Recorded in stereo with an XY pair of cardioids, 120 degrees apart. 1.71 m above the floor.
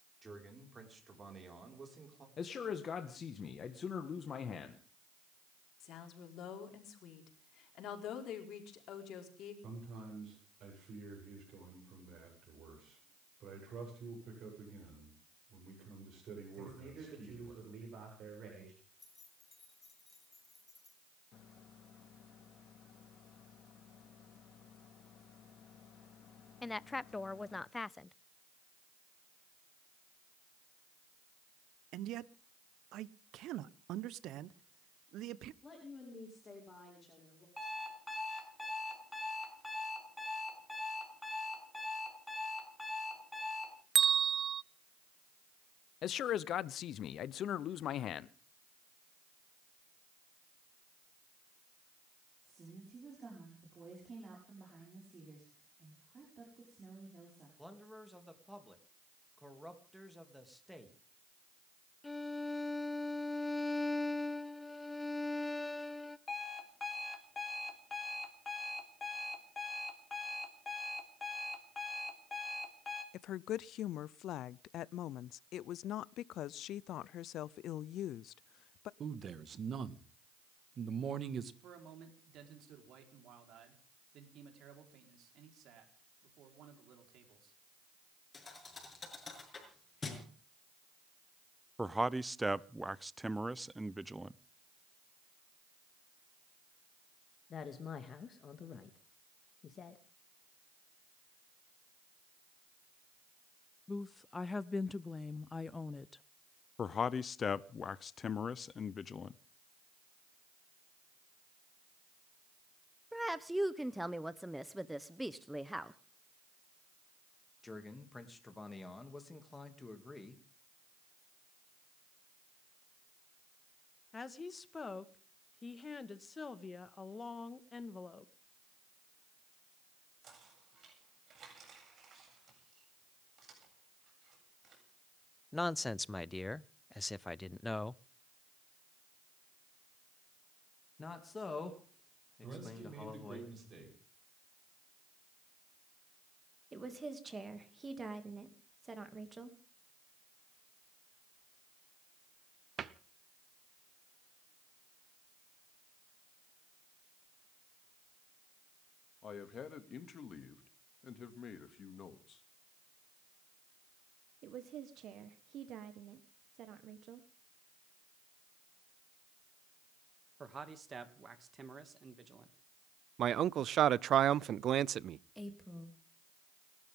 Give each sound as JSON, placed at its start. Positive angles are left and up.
{"t": 0.2, "sound": "a man speaking", "azimuth_deg": -20, "distance_m": 5.5}
{"t": 2.4, "sound": "a man speaking", "azimuth_deg": 45, "distance_m": 1.7}
{"t": 5.8, "sound": "a woman speaking", "azimuth_deg": 70, "distance_m": 4.5}
{"t": 9.6, "sound": "a man speaking", "azimuth_deg": -50, "distance_m": 8.5}
{"t": 16.5, "sound": "a man speaking", "azimuth_deg": -55, "distance_m": 7.5}
{"t": 19.0, "sound": "keys jangling", "azimuth_deg": 25, "distance_m": 5.0}
{"t": 21.3, "sound": "a microwave", "azimuth_deg": 60, "distance_m": 2.5}
{"t": 26.6, "sound": "a woman speaking", "azimuth_deg": 20, "distance_m": 0.5}
{"t": 31.9, "sound": "a man speaking", "azimuth_deg": -70, "distance_m": 1.0}
{"t": 35.6, "sound": "a woman speaking", "azimuth_deg": 30, "distance_m": 6.5}
{"t": 37.6, "sound": "an alarm clock", "azimuth_deg": 10, "distance_m": 6.5}
{"t": 44.0, "sound": "a bell", "azimuth_deg": -35, "distance_m": 0.5}
{"t": 46.0, "sound": "a man speaking", "azimuth_deg": 60, "distance_m": 0.8}
{"t": 52.4, "sound": "a woman speaking", "azimuth_deg": -30, "distance_m": 5.5}
{"t": 57.6, "sound": "a man speaking", "azimuth_deg": 0, "distance_m": 3.0}
{"t": 62.0, "sound": "a violin", "azimuth_deg": 15, "distance_m": 0.7}
{"t": 66.3, "sound": "an alarm clock", "azimuth_deg": 25, "distance_m": 3.0}
{"t": 73.1, "sound": "a woman speaking", "azimuth_deg": 65, "distance_m": 0.5}
{"t": 79.0, "sound": "a man speaking", "azimuth_deg": -40, "distance_m": 1.7}
{"t": 81.6, "sound": "a man speaking", "azimuth_deg": -65, "distance_m": 4.5}
{"t": 88.3, "sound": "a thud", "azimuth_deg": 30, "distance_m": 6.0}
{"t": 91.8, "sound": "a man speaking", "azimuth_deg": -5, "distance_m": 0.7}
{"t": 97.5, "sound": "a woman speaking", "azimuth_deg": 45, "distance_m": 1.9}
{"t": 103.9, "sound": "a woman speaking", "azimuth_deg": 20, "distance_m": 0.5}
{"t": 106.8, "sound": "a man speaking", "azimuth_deg": 40, "distance_m": 0.7}
{"t": 113.1, "sound": "a woman speaking", "azimuth_deg": 0, "distance_m": 0.9}
{"t": 117.6, "sound": "a man speaking", "azimuth_deg": 20, "distance_m": 2.5}
{"t": 124.1, "sound": "a woman speaking", "azimuth_deg": 30, "distance_m": 1.6}
{"t": 130.2, "sound": "knocking", "azimuth_deg": -40, "distance_m": 8.0}
{"t": 135.5, "sound": "a man speaking", "azimuth_deg": 15, "distance_m": 0.5}
{"t": 141.0, "sound": "a man speaking", "azimuth_deg": 25, "distance_m": 2.5}
{"t": 142.4, "sound": "a man speaking", "azimuth_deg": -30, "distance_m": 9.0}
{"t": 146.7, "sound": "a woman speaking", "azimuth_deg": -20, "distance_m": 2.5}
{"t": 152.8, "sound": "a cupboard door", "azimuth_deg": -40, "distance_m": 1.0}
{"t": 159.2, "sound": "a man speaking", "azimuth_deg": 45, "distance_m": 2.5}
{"t": 164.4, "sound": "a woman speaking", "azimuth_deg": -60, "distance_m": 1.5}
{"t": 170.4, "sound": "a man speaking", "azimuth_deg": -25, "distance_m": 2.5}
{"t": 173.2, "sound": "a man speaking", "azimuth_deg": -50, "distance_m": 0.5}
{"t": 175.3, "sound": "a woman speaking", "azimuth_deg": 5, "distance_m": 3.0}